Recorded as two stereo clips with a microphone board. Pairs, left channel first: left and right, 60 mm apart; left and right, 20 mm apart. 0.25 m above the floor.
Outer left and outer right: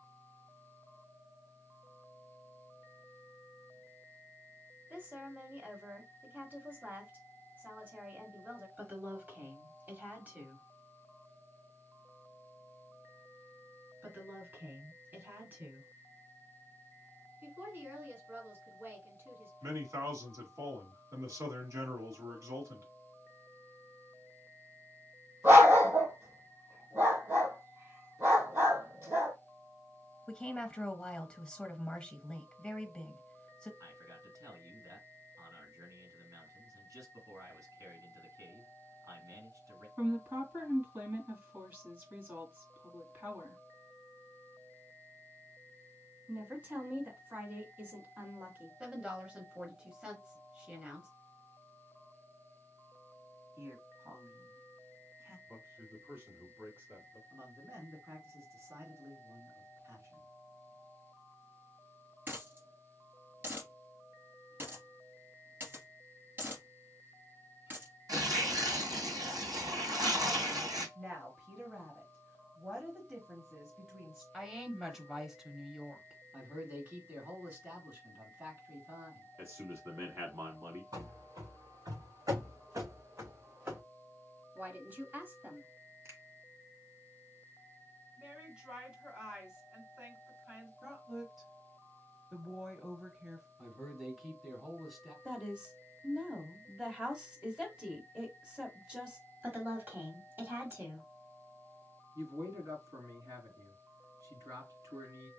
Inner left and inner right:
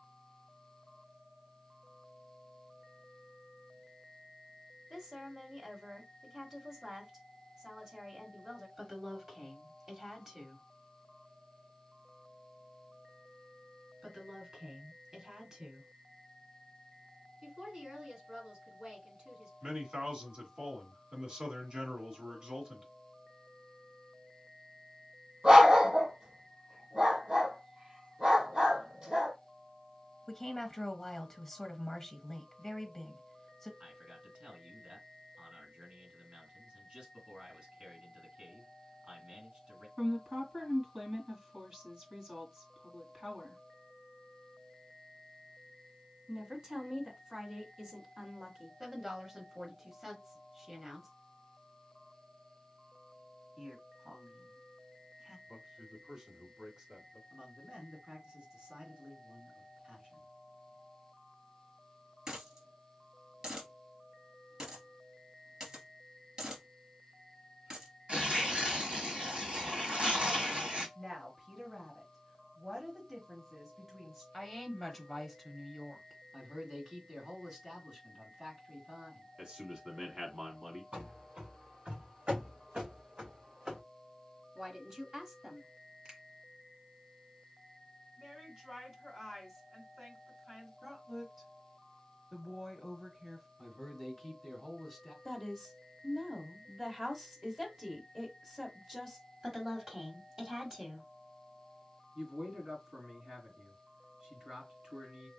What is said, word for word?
This ceremony over, the captive was left, solitary and bewildered. But the love came. It had to. But the love came. It had to. Before the earliest rebels could wake and toot his... Many thousands had fallen, and the Southern generals were exultant. We came after a while to a sort of marshy lake, very big. So I forgot to tell you that, on our journey into the mountains, and just before I was carried into the cave, I managed to... From the proper employment of forces results public power. Never tell me that Friday isn't unlucky. seven dollars and forty-two cents, she announced. Dear Pauline. But to the person who breaks that... Among the men, the practice is decidedly one of passion. Now, Peter Rabbit, what are the differences between... I ain't much wise to New York. I've heard they keep their whole establishment on factory fine. As soon as the men had my money. Why didn't you ask them? Mary dried her eyes and thanked the kind Rutlet. The boy over careful. I've heard they keep their whole establishment. That is, no, the house is empty, except just... But the love came. It had to. You've waited up for me, haven't you? She dropped to her knees.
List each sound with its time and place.
4.9 s a woman speaking: 30° right (ahead or behind), 1.7 m
8.8 s a woman speaking: 30° right (ahead or behind), 1.5 m
14.0 s a woman speaking: 35° right (ahead or behind), 1.7 m
17.4 s a woman speaking: 35° right (ahead or behind), 2.5 m
19.6 s a man speaking: 55° right (ahead or behind), 2.5 m
25.4 s a dog barking: 35° right (ahead or behind), 2.5 m
30.3 s a woman speaking: 15° left (ahead or behind), 1.0 m
33.8 s a man speaking: 60° right (ahead or behind), 2.5 m
40.0 s a woman speaking: 30° right (ahead or behind), 2.5 m
46.3 s a woman speaking: 30° right (ahead or behind), 1.5 m
48.8 s a woman speaking: 15° right (ahead or behind), 1.0 m
53.6 s a man speaking: 40° right (ahead or behind), 1.6 m
55.5 s a man speaking: 35° right (ahead or behind), 1.5 m
57.3 s a man speaking: 45° right (ahead or behind), 1.8 m
62.3 s a dropped coin: 30° right (ahead or behind), 2 m
68.1 s tearing paper: 80° right, 2.5 m
71.0 s a woman speaking: 15° right (ahead or behind), 1.3 m
74.3 s a woman speaking: 5° right (ahead or behind), 0.9 m
76.3 s a man speaking: 30° right (ahead or behind), 1.9 m
79.4 s a man speaking: 45° right (ahead or behind), 2.5 m
80.9 s running footsteps: 80° right, 1.7 m; by 83.8 s 35° right (ahead or behind), 1.4 m
84.5 s a woman speaking: 30° right (ahead or behind), 1.1 m
86.0 s a finger snap: 45° right (ahead or behind), 1.4 m
88.2 s a woman speaking: 15° right (ahead or behind), 1.8 m
90.8 s a woman speaking: 5° right (ahead or behind), 0.9 m
93.6 s a man speaking: centre (ahead or behind), 1.7 m
95.2 s a woman speaking: 10° right (ahead or behind), 1.1 m
99.4 s a woman speaking: 30° right (ahead or behind), 1.8 m
102.2 s a man speaking: 60° right (ahead or behind), 2.5 m